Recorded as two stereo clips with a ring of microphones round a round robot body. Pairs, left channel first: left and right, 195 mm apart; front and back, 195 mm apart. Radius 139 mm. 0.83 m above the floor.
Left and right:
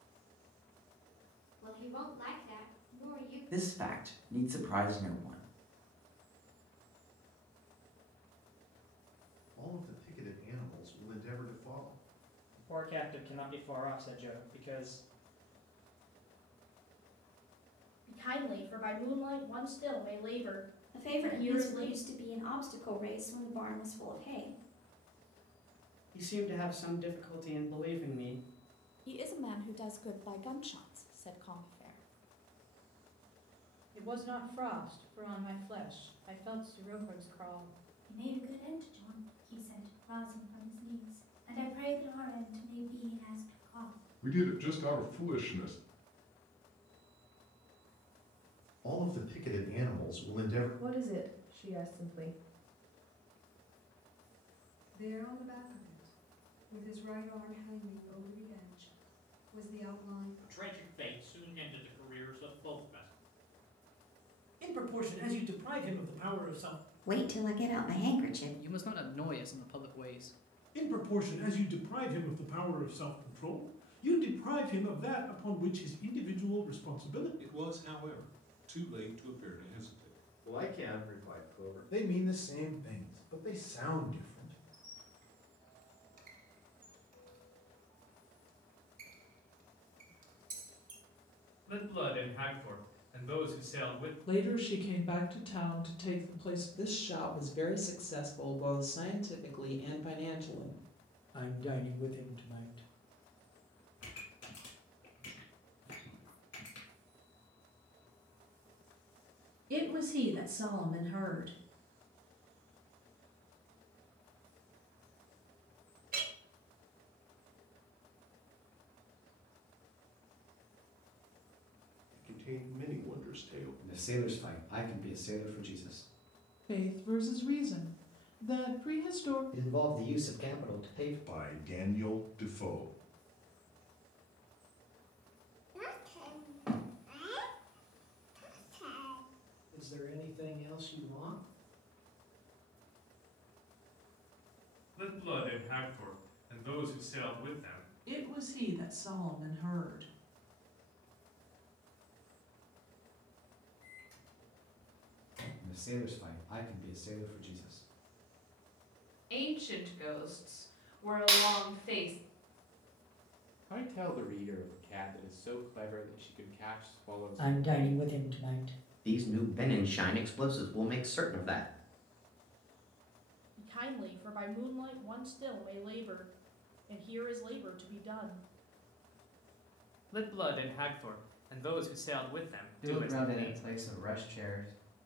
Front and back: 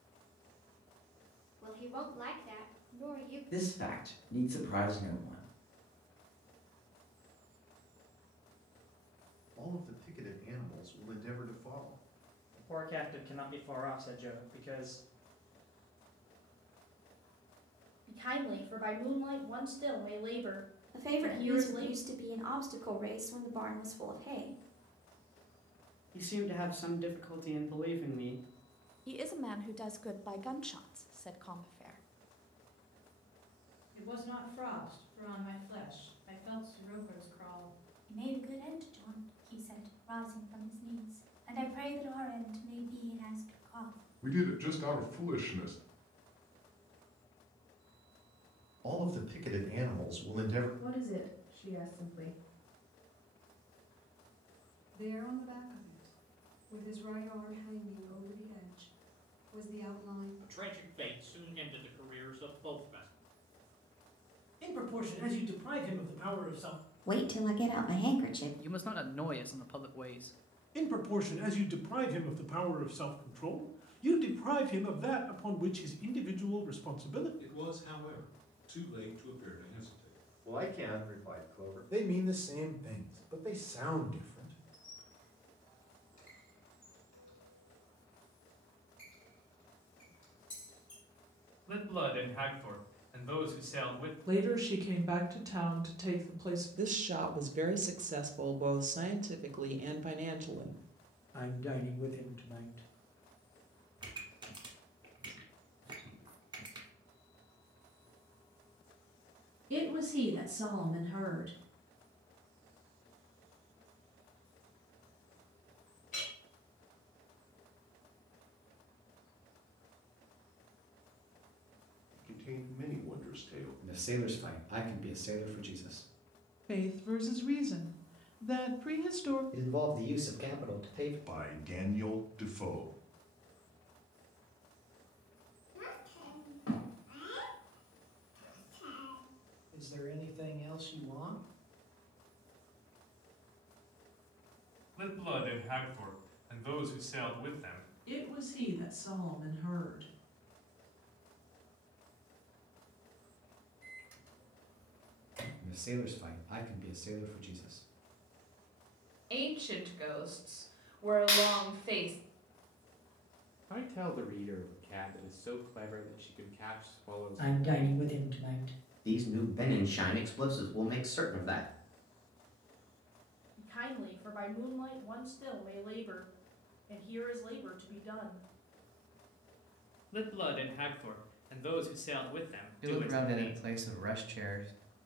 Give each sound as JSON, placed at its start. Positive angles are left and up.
{"t": 1.6, "sound": "a woman speaking", "azimuth_deg": 85, "distance_m": 1.5}
{"t": 3.5, "sound": "a man speaking", "azimuth_deg": -15, "distance_m": 1.6}
{"t": 9.6, "sound": "a man speaking", "azimuth_deg": 75, "distance_m": 1.9}
{"t": 12.7, "sound": "a man speaking", "azimuth_deg": 60, "distance_m": 0.8}
{"t": 18.1, "sound": "a woman speaking", "azimuth_deg": 115, "distance_m": 2.0}
{"t": 20.9, "sound": "a woman speaking", "azimuth_deg": 115, "distance_m": 1.1}
{"t": 26.1, "sound": "a man speaking", "azimuth_deg": 80, "distance_m": 1.4}
{"t": 29.1, "sound": "a woman speaking", "azimuth_deg": 85, "distance_m": 0.5}
{"t": 33.9, "sound": "a woman speaking", "azimuth_deg": -30, "distance_m": 1.4}
{"t": 38.1, "sound": "a woman speaking", "azimuth_deg": 90, "distance_m": 2.5}
{"t": 44.2, "sound": "a man speaking", "azimuth_deg": 105, "distance_m": 2.5}
{"t": 48.8, "sound": "a man speaking", "azimuth_deg": 130, "distance_m": 1.5}
{"t": 50.8, "sound": "a woman speaking", "azimuth_deg": -45, "distance_m": 1.5}
{"t": 54.9, "sound": "a woman speaking", "azimuth_deg": 120, "distance_m": 2.5}
{"t": 60.4, "sound": "a man speaking", "azimuth_deg": 125, "distance_m": 2.0}
{"t": 64.6, "sound": "a man speaking", "azimuth_deg": -85, "distance_m": 1.3}
{"t": 67.1, "sound": "a woman speaking", "azimuth_deg": 65, "distance_m": 1.1}
{"t": 68.6, "sound": "a man speaking", "azimuth_deg": 80, "distance_m": 0.6}
{"t": 70.8, "sound": "a man speaking", "azimuth_deg": 85, "distance_m": 1.3}
{"t": 77.4, "sound": "a man speaking", "azimuth_deg": -55, "distance_m": 1.2}
{"t": 80.5, "sound": "a man speaking", "azimuth_deg": 105, "distance_m": 2.0}
{"t": 81.9, "sound": "a man speaking", "azimuth_deg": 100, "distance_m": 2.0}
{"t": 84.7, "sound": "a squeak", "azimuth_deg": -55, "distance_m": 1.2}
{"t": 91.7, "sound": "a man speaking", "azimuth_deg": 85, "distance_m": 1.8}
{"t": 94.3, "sound": "a woman speaking", "azimuth_deg": 125, "distance_m": 0.9}
{"t": 96.8, "sound": "a woman speaking", "azimuth_deg": 140, "distance_m": 0.8}
{"t": 101.3, "sound": "a man speaking", "azimuth_deg": 60, "distance_m": 0.7}
{"t": 104.0, "sound": "a pop", "azimuth_deg": 120, "distance_m": 1.3}
{"t": 109.7, "sound": "a woman speaking", "azimuth_deg": -110, "distance_m": 1.1}
{"t": 116.1, "sound": "a clink", "azimuth_deg": -55, "distance_m": 0.8}
{"t": 122.1, "sound": "a man speaking", "azimuth_deg": -95, "distance_m": 1.0}
{"t": 123.8, "sound": "a man speaking", "azimuth_deg": 135, "distance_m": 1.7}
{"t": 126.7, "sound": "a woman speaking", "azimuth_deg": 80, "distance_m": 0.8}
{"t": 129.5, "sound": "a man speaking", "azimuth_deg": 105, "distance_m": 2.0}
{"t": 131.3, "sound": "a man speaking", "azimuth_deg": 95, "distance_m": 1.4}
{"t": 135.8, "sound": "a child speaking", "azimuth_deg": -5, "distance_m": 1.1}
{"t": 139.7, "sound": "a man speaking", "azimuth_deg": 85, "distance_m": 2.0}
{"t": 145.0, "sound": "a man speaking", "azimuth_deg": 90, "distance_m": 2.5}
{"t": 148.1, "sound": "a woman speaking", "azimuth_deg": -20, "distance_m": 1.5}
{"t": 153.8, "sound": "a microwave", "azimuth_deg": 100, "distance_m": 2.0}
{"t": 155.6, "sound": "a man speaking", "azimuth_deg": 155, "distance_m": 1.1}
{"t": 159.3, "sound": "a woman speaking", "azimuth_deg": 115, "distance_m": 1.7}
{"t": 161.3, "sound": "a clap", "azimuth_deg": -30, "distance_m": 1.5}
{"t": 163.7, "sound": "a man speaking", "azimuth_deg": 70, "distance_m": 0.8}
{"t": 167.4, "sound": "a man speaking", "azimuth_deg": 35, "distance_m": 1.2}
{"t": 169.1, "sound": "a man speaking", "azimuth_deg": 20, "distance_m": 1.0}
{"t": 173.6, "sound": "a woman speaking", "azimuth_deg": -65, "distance_m": 0.7}
{"t": 180.1, "sound": "a man speaking", "azimuth_deg": 25, "distance_m": 0.8}
{"t": 182.8, "sound": "a man speaking", "azimuth_deg": 170, "distance_m": 0.8}